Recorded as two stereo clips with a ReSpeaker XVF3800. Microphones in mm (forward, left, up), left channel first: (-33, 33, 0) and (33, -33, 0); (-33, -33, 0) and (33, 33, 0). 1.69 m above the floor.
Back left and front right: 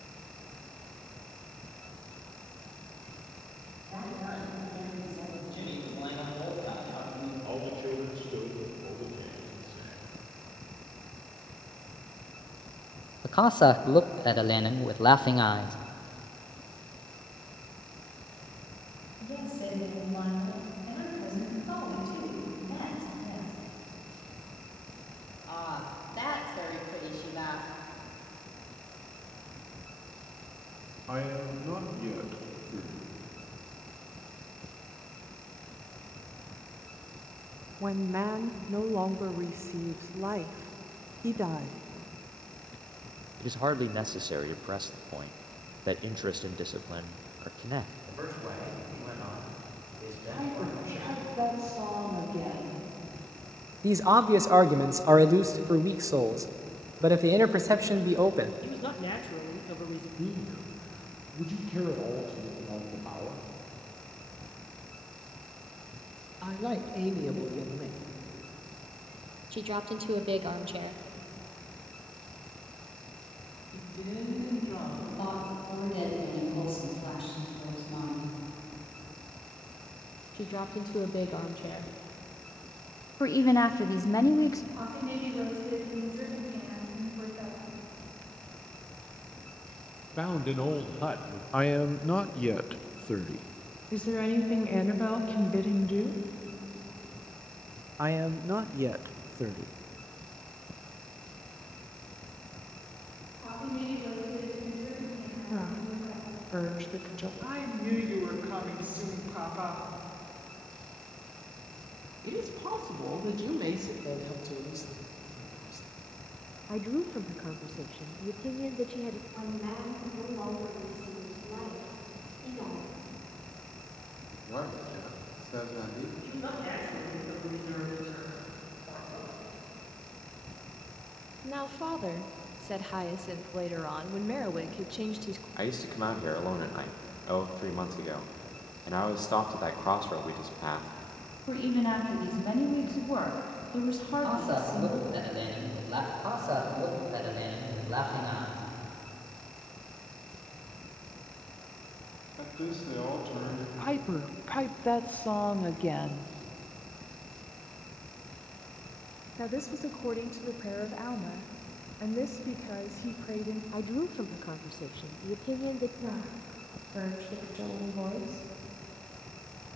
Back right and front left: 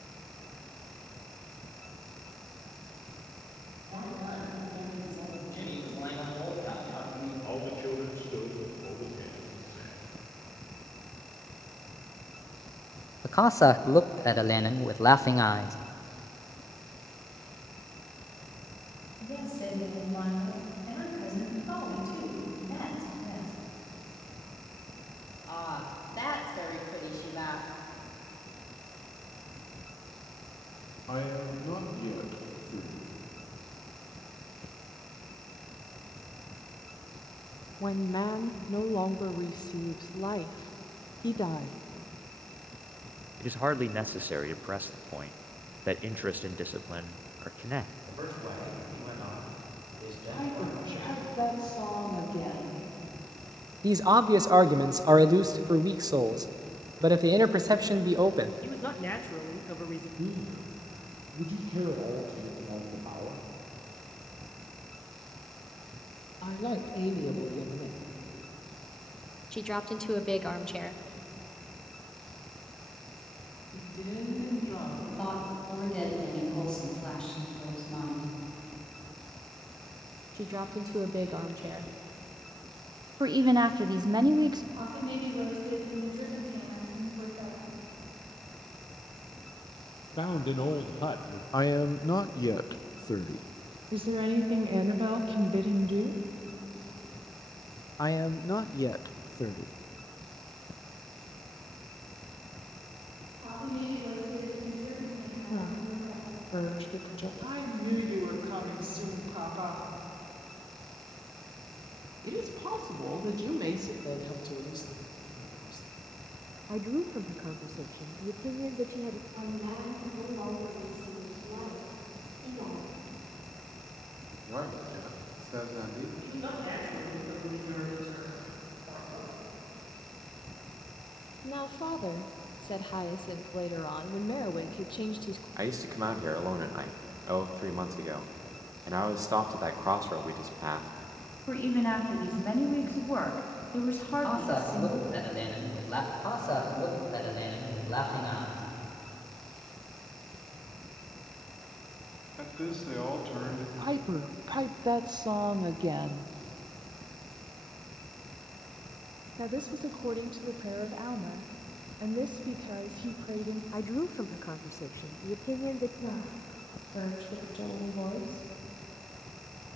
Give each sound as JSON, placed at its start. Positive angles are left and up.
{"t": 3.8, "sound": "a woman speaking", "azimuth_deg": 20, "distance_m": 9.5}
{"t": 5.5, "sound": "a man speaking", "azimuth_deg": 160, "distance_m": 7.5}
{"t": 7.4, "sound": "a man speaking", "azimuth_deg": -70, "distance_m": 6.0}
{"t": 13.2, "sound": "a man speaking", "azimuth_deg": 170, "distance_m": 0.6}
{"t": 19.2, "sound": "a woman speaking", "azimuth_deg": 170, "distance_m": 9.5}
{"t": 25.5, "sound": "a woman speaking", "azimuth_deg": 175, "distance_m": 3.5}
{"t": 31.1, "sound": "a man speaking", "azimuth_deg": -110, "distance_m": 3.0}
{"t": 37.8, "sound": "a woman speaking", "azimuth_deg": -105, "distance_m": 0.8}
{"t": 43.4, "sound": "a man speaking", "azimuth_deg": -25, "distance_m": 0.6}
{"t": 48.1, "sound": "a man speaking", "azimuth_deg": 15, "distance_m": 6.0}
{"t": 50.3, "sound": "a woman speaking", "azimuth_deg": -100, "distance_m": 4.0}
{"t": 53.8, "sound": "a man speaking", "azimuth_deg": 5, "distance_m": 0.8}
{"t": 58.6, "sound": "a man speaking", "azimuth_deg": 155, "distance_m": 1.4}
{"t": 60.2, "sound": "a man speaking", "azimuth_deg": 40, "distance_m": 1.8}
{"t": 66.4, "sound": "a man speaking", "azimuth_deg": -130, "distance_m": 2.0}
{"t": 69.5, "sound": "a woman speaking", "azimuth_deg": -50, "distance_m": 1.2}
{"t": 73.7, "sound": "a woman speaking", "azimuth_deg": 175, "distance_m": 4.0}
{"t": 75.0, "sound": "a woman speaking", "azimuth_deg": 145, "distance_m": 8.0}
{"t": 80.3, "sound": "a woman speaking", "azimuth_deg": 95, "distance_m": 1.0}
{"t": 83.2, "sound": "a woman speaking", "azimuth_deg": 85, "distance_m": 0.9}
{"t": 84.7, "sound": "a woman speaking", "azimuth_deg": 20, "distance_m": 7.0}
{"t": 90.2, "sound": "a man speaking", "azimuth_deg": -145, "distance_m": 0.9}
{"t": 91.5, "sound": "a man speaking", "azimuth_deg": -150, "distance_m": 0.7}
{"t": 93.9, "sound": "a woman speaking", "azimuth_deg": 60, "distance_m": 1.5}
{"t": 98.0, "sound": "a man speaking", "azimuth_deg": -100, "distance_m": 0.5}
{"t": 103.4, "sound": "a woman speaking", "azimuth_deg": 65, "distance_m": 7.5}
{"t": 105.5, "sound": "a woman speaking", "azimuth_deg": -140, "distance_m": 2.0}
{"t": 107.4, "sound": "a woman speaking", "azimuth_deg": 25, "distance_m": 3.5}
{"t": 112.2, "sound": "a woman speaking", "azimuth_deg": 0, "distance_m": 1.4}
{"t": 114.0, "sound": "a man speaking", "azimuth_deg": -175, "distance_m": 2.5}
{"t": 116.7, "sound": "a woman speaking", "azimuth_deg": 60, "distance_m": 0.6}
{"t": 119.3, "sound": "a woman speaking", "azimuth_deg": 60, "distance_m": 7.0}
{"t": 124.5, "sound": "a man speaking", "azimuth_deg": 95, "distance_m": 2.5}
{"t": 126.2, "sound": "a man speaking", "azimuth_deg": 80, "distance_m": 9.5}
{"t": 131.4, "sound": "a woman speaking", "azimuth_deg": -130, "distance_m": 1.1}
{"t": 135.6, "sound": "a man speaking", "azimuth_deg": 95, "distance_m": 1.4}
{"t": 141.5, "sound": "a woman speaking", "azimuth_deg": 160, "distance_m": 2.5}
{"t": 144.1, "sound": "a man speaking", "azimuth_deg": -60, "distance_m": 3.5}
{"t": 146.1, "sound": "a man speaking", "azimuth_deg": -90, "distance_m": 5.5}
{"t": 152.4, "sound": "a man speaking", "azimuth_deg": 145, "distance_m": 3.0}
{"t": 153.8, "sound": "a woman speaking", "azimuth_deg": 65, "distance_m": 0.8}
{"t": 159.4, "sound": "a woman speaking", "azimuth_deg": 80, "distance_m": 1.1}
{"t": 163.7, "sound": "a woman speaking", "azimuth_deg": 170, "distance_m": 0.7}
{"t": 166.0, "sound": "a woman speaking", "azimuth_deg": -110, "distance_m": 1.5}